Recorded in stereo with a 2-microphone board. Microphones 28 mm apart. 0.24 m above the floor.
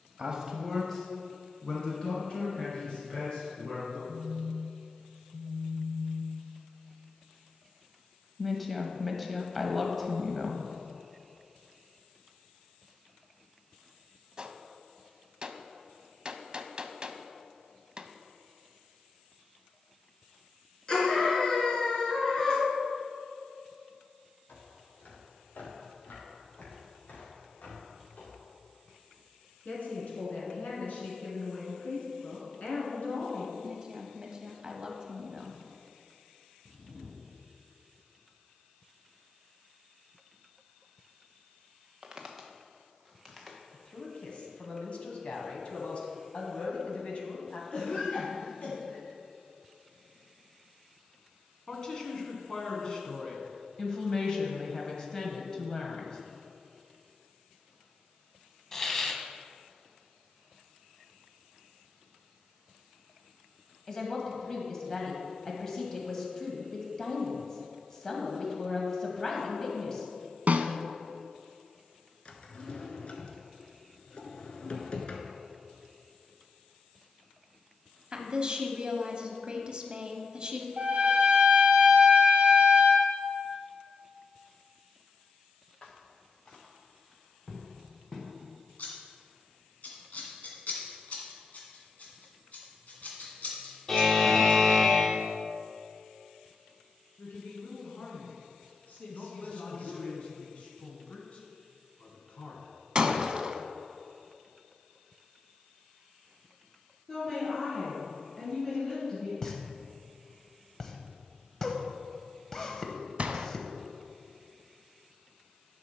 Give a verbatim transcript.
Afterwards, when the doctor and his pet were Mitya, Mitya, I loved him, you know. Betsy had told Aunt Hannah she had given away the crazy quilt and the dolly. Mitya, Mitya, I loved him, you know. Threw a kiss from a minstrel's gallery to a most unworthy individual after Our tissues require destroyed. Inflammation may have extended to larynx. As I walked through this valley, I perceived it was strewed with diamonds, some of which were of surprising bigness. At this she realizes with great dismay that she... There can be little harmony, since not he does not use the strong fruit, but the carp. So may I, and you may live to be...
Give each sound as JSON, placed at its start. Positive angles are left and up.
{"t": 0.2, "sound": "a man speaking", "side_deg": -25, "distance_m": 1.2}
{"t": 4.1, "sound": "a phone buzzing", "side_deg": 30, "distance_m": 1.4}
{"t": 8.4, "sound": "a woman speaking", "side_deg": 0, "distance_m": 1.1}
{"t": 14.4, "sound": "a gunshot", "side_deg": -35, "distance_m": 0.5}
{"t": 20.9, "sound": "a scream", "side_deg": 25, "distance_m": 2.5}
{"t": 24.5, "sound": "footsteps", "side_deg": 70, "distance_m": 2.5}
{"t": 29.6, "sound": "a woman speaking", "side_deg": 60, "distance_m": 2.5}
{"t": 33.6, "sound": "a woman speaking", "side_deg": -30, "distance_m": 1.1}
{"t": 36.6, "sound": "a whoosh", "side_deg": -25, "distance_m": 0.8}
{"t": 42.0, "sound": "footsteps", "side_deg": -15, "distance_m": 1.3}
{"t": 43.7, "sound": "a man speaking", "side_deg": 40, "distance_m": 1.8}
{"t": 47.7, "sound": "a cough", "side_deg": 55, "distance_m": 2.0}
{"t": 51.7, "sound": "a woman speaking", "side_deg": 25, "distance_m": 1.8}
{"t": 53.8, "sound": "a woman speaking", "side_deg": 25, "distance_m": 1.2}
{"t": 58.7, "sound": "a hiss", "side_deg": 15, "distance_m": 0.9}
{"t": 63.9, "sound": "a woman speaking", "side_deg": 20, "distance_m": 1.7}
{"t": 70.5, "sound": "a snare drum", "side_deg": -65, "distance_m": 0.5}
{"t": 72.2, "sound": "a drawer", "side_deg": 40, "distance_m": 1.1}
{"t": 78.1, "sound": "a woman speaking", "side_deg": -35, "distance_m": 1.1}
{"t": 80.8, "sound": "a trumpet", "side_deg": -40, "distance_m": 1.1}
{"t": 85.8, "sound": "footsteps", "side_deg": 35, "distance_m": 1.6}
{"t": 88.8, "sound": "scissors", "side_deg": 60, "distance_m": 2.0}
{"t": 93.9, "sound": "a buzzer", "side_deg": 15, "distance_m": 2.5}
{"t": 97.2, "sound": "a woman speaking", "side_deg": 65, "distance_m": 2.0}
{"t": 99.1, "sound": "a man speaking", "side_deg": 45, "distance_m": 2.0}
{"t": 103.0, "sound": "breaking glass", "side_deg": -30, "distance_m": 0.6}
{"t": 107.1, "sound": "a woman speaking", "side_deg": 15, "distance_m": 3.5}
{"t": 109.4, "sound": "a pop", "side_deg": 20, "distance_m": 0.9}
{"t": 113.2, "sound": "a gunshot", "side_deg": -45, "distance_m": 0.6}